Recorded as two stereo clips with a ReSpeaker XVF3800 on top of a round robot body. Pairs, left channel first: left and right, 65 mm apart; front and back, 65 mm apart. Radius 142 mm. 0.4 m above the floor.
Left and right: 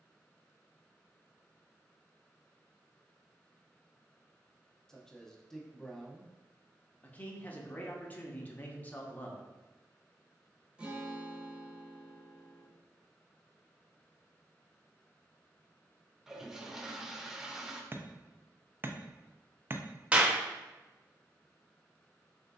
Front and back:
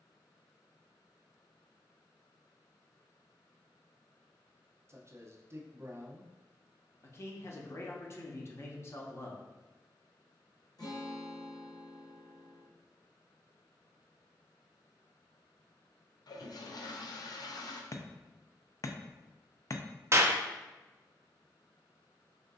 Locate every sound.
4.9 s a man speaking: 170° left, 0.9 m
7.0 s a man speaking: 30° left, 1.0 m
10.8 s a guitar: 15° right, 1.5 m
16.3 s a toilet flushing: 5° right, 0.7 m
17.9 s hammering: 35° right, 0.6 m
20.1 s a clap: 150° right, 0.7 m